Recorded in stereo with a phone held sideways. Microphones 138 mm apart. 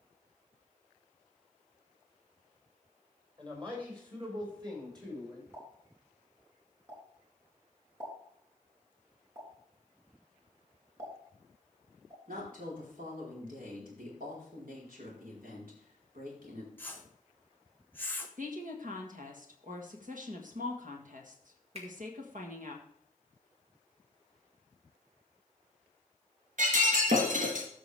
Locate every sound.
3.4 s a man speaking: 40° right (ahead or behind), 5.5 m; by 5.4 s 25° right (ahead or behind), 4.5 m
5.5 s a pop: 15° right (ahead or behind), 3 m
12.3 s a woman speaking: 75° right (ahead or behind), 4.5 m
16.8 s a whoosh: 15° left (ahead or behind), 1.2 m
18.4 s a woman speaking: 65° right (ahead or behind), 1.6 m
21.8 s a finger snap: 45° right (ahead or behind), 2 m
26.6 s breaking glass: 65° right (ahead or behind), 3.5 m